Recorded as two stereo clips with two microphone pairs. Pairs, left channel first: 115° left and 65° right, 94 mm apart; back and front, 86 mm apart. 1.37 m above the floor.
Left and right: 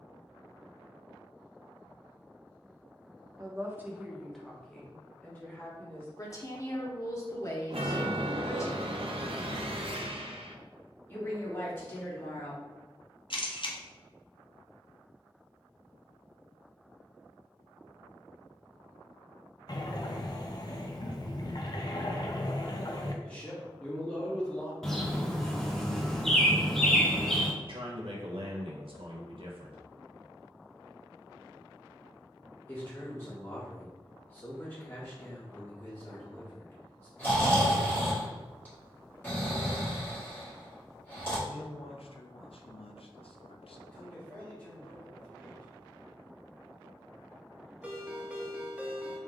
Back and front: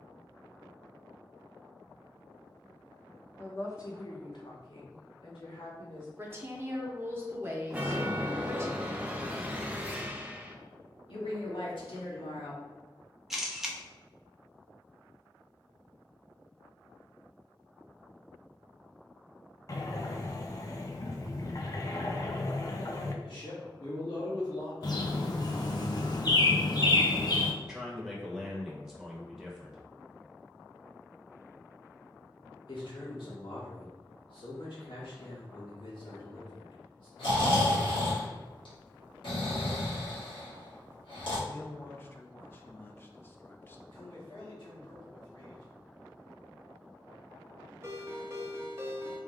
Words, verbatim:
I love to hear you talking and your happiness. Britannia rules the waves. You bring your wife to dinner tomorrow. Ship, we will load with lots. Trying to make a landing is going to be different. His turn was a lottery. So much cash down when the goods are delivered. Neil watched her watch much this time. So come get fairly turned over.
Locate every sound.
3.4 s a woman speaking: 115° right, 0.6 m; by 6.1 s straight behind, 2.0 m
6.2 s a woman speaking: 60° left, 1.0 m
7.7 s a chime: 75° right, 0.5 m
11.1 s a woman speaking: straight behind, 1.6 m
13.3 s a camera shutter: 85° left, 0.6 m
19.7 s breathing: 145° left, 0.5 m
23.2 s a man speaking: 170° right, 1.8 m
24.8 s a bird: 160° right, 0.7 m
27.6 s a man speaking: 90° right, 1.0 m
32.7 s a man speaking: straight behind, 1.9 m
37.2 s snoring: 175° right, 1.8 m
41.5 s a man speaking: 115° left, 0.5 m
43.9 s a man speaking: 170° right, 1.9 m
47.8 s a ringtone: straight ahead, 0.7 m